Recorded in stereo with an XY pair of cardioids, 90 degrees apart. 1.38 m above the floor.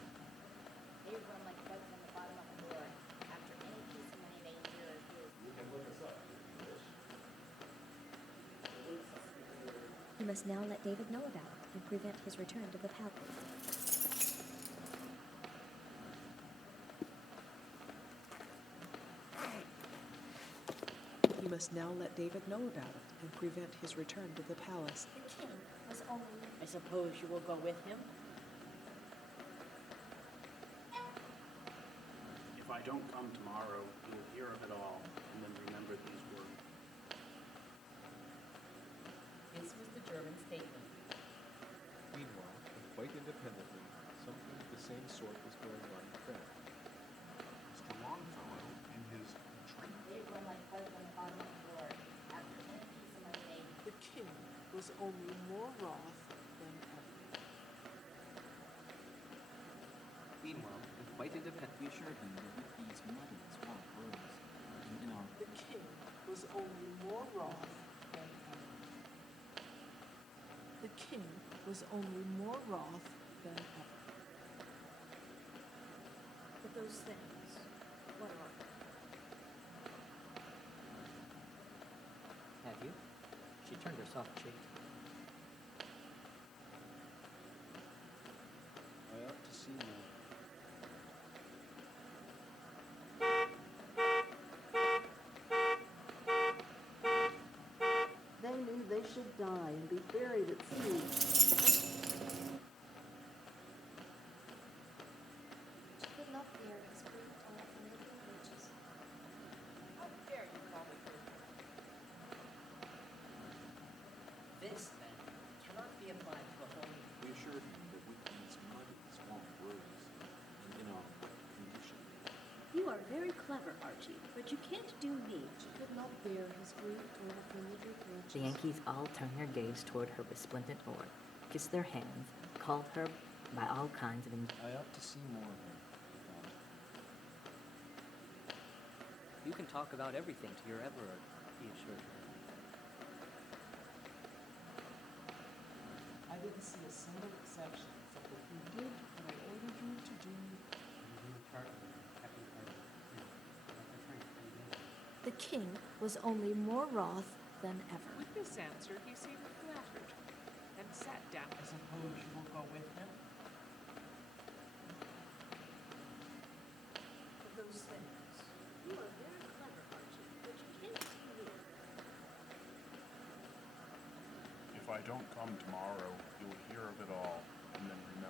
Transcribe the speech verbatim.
They run like bugs on the bottom of the board. After any piece of money they do is you can look us up if you wish. You must now let David know about it and prevent his return to the palace. You must now let David know about it and prevent his return to the palace. The king was only... I suppose you will go with him? If I don't come tomorrow, you will hear of it all, and then remember these words. This was the German statement. Meanwhile, and quite independently, something of the same sort was going on in France. Mister Longfellow and his drink. They run like bugs on the bottom of the board. After any piece of money they... The king was only more wroth than ever. Meanwhile, and quite independently, we assured him that with these muddy swamp roads, and in our... The king was only more wroth than ever. The king was only more wroth than ever. But those things, what are they? Have you? She turned her soft cheek. I ought to see you. They knew they should die and be buried at sea. Good luck there is proved all from the villages. How dare you call me her? This, then, cannot be applied to the whole. We assured him that with these muddy swamp roads and in our wet condition. You are very clever, Archie, but you can't do me. She could not bear his grief or the familiar grudges. The Yankees all turned their gaze toward her resplendent orb, kissed their hands, called her by all kinds of... I ought to see more of her, he thought. You can talk about everything to your Everard, he assured her. I didn't see a single exception, except that you did what I ordered you to do. The king was only more wroth than ever. With this answer, he seemed flattered and sat down. I suppose you will go with him? For those things, you are very clever, Archie, but you can't see me. If I don't come tomorrow, you'll hear of it all, and then remember.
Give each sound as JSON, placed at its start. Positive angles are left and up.
{"t": 1.0, "sound": "a woman speaking", "azimuth_deg": -40, "distance_m": 3.5}
{"t": 5.4, "sound": "a man speaking", "azimuth_deg": -35, "distance_m": 8.5}
{"t": 8.7, "sound": "a man speaking", "azimuth_deg": -50, "distance_m": 9.5}
{"t": 10.2, "sound": "a woman speaking", "azimuth_deg": -40, "distance_m": 1.9}
{"t": 13.2, "sound": "keys jangling", "azimuth_deg": 0, "distance_m": 1.1}
{"t": 17.0, "sound": "a zipper", "azimuth_deg": 30, "distance_m": 0.7}
{"t": 21.4, "sound": "a woman speaking", "azimuth_deg": 5, "distance_m": 1.3}
{"t": 25.1, "sound": "a woman speaking", "azimuth_deg": 0, "distance_m": 7.0}
{"t": 26.6, "sound": "a woman speaking", "azimuth_deg": -60, "distance_m": 2.5}
{"t": 30.9, "sound": "a violin", "azimuth_deg": -35, "distance_m": 5.0}
{"t": 32.5, "sound": "a man speaking", "azimuth_deg": -65, "distance_m": 4.5}
{"t": 39.5, "sound": "a woman speaking", "azimuth_deg": -5, "distance_m": 10.0}
{"t": 42.1, "sound": "a man speaking", "azimuth_deg": -15, "distance_m": 1.5}
{"t": 47.7, "sound": "a man speaking", "azimuth_deg": 5, "distance_m": 5.0}
{"t": 50.0, "sound": "a woman speaking", "azimuth_deg": -25, "distance_m": 9.0}
{"t": 53.9, "sound": "a woman speaking", "azimuth_deg": 15, "distance_m": 1.4}
{"t": 60.4, "sound": "a man speaking", "azimuth_deg": -15, "distance_m": 4.0}
{"t": 61.8, "sound": "a man speaking", "azimuth_deg": 10, "distance_m": 3.0}
{"t": 65.4, "sound": "a woman speaking", "azimuth_deg": -20, "distance_m": 7.0}
{"t": 70.8, "sound": "a woman speaking", "azimuth_deg": -50, "distance_m": 1.4}
{"t": 76.6, "sound": "a woman speaking", "azimuth_deg": -45, "distance_m": 4.5}
{"t": 82.6, "sound": "a man speaking", "azimuth_deg": -35, "distance_m": 2.0}
{"t": 89.1, "sound": "a man speaking", "azimuth_deg": -15, "distance_m": 3.0}
{"t": 93.2, "sound": "an alarm", "azimuth_deg": -25, "distance_m": 1.8}
{"t": 98.4, "sound": "a woman speaking", "azimuth_deg": 5, "distance_m": 1.7}
{"t": 100.7, "sound": "keys jangling", "azimuth_deg": -50, "distance_m": 1.3}
{"t": 106.0, "sound": "a woman speaking", "azimuth_deg": -30, "distance_m": 7.0}
{"t": 110.0, "sound": "a man speaking", "azimuth_deg": -65, "distance_m": 4.5}
{"t": 114.5, "sound": "a man speaking", "azimuth_deg": -25, "distance_m": 7.0}
{"t": 117.2, "sound": "a man speaking", "azimuth_deg": -50, "distance_m": 4.0}
{"t": 122.7, "sound": "a woman speaking", "azimuth_deg": -25, "distance_m": 4.5}
{"t": 125.6, "sound": "a woman speaking", "azimuth_deg": -60, "distance_m": 3.5}
{"t": 128.3, "sound": "a man speaking", "azimuth_deg": 20, "distance_m": 1.2}
{"t": 134.6, "sound": "a man speaking", "azimuth_deg": 20, "distance_m": 1.9}
{"t": 139.4, "sound": "a man speaking", "azimuth_deg": 25, "distance_m": 0.8}
{"t": 146.3, "sound": "a woman speaking", "azimuth_deg": -50, "distance_m": 8.0}
{"t": 148.5, "sound": "a woman speaking", "azimuth_deg": 15, "distance_m": 2.5}
{"t": 151.0, "sound": "a man speaking", "azimuth_deg": 5, "distance_m": 4.5}
{"t": 155.2, "sound": "a woman speaking", "azimuth_deg": -30, "distance_m": 1.2}
{"t": 158.2, "sound": "a woman speaking", "azimuth_deg": 0, "distance_m": 1.8}
{"t": 161.6, "sound": "a woman speaking", "azimuth_deg": 0, "distance_m": 7.0}
{"t": 167.4, "sound": "a woman speaking", "azimuth_deg": -20, "distance_m": 8.5}
{"t": 168.8, "sound": "a woman speaking", "azimuth_deg": -45, "distance_m": 6.0}
{"t": 171.0, "sound": "breaking glass", "azimuth_deg": -60, "distance_m": 8.0}
{"t": 174.7, "sound": "a man speaking", "azimuth_deg": 35, "distance_m": 1.3}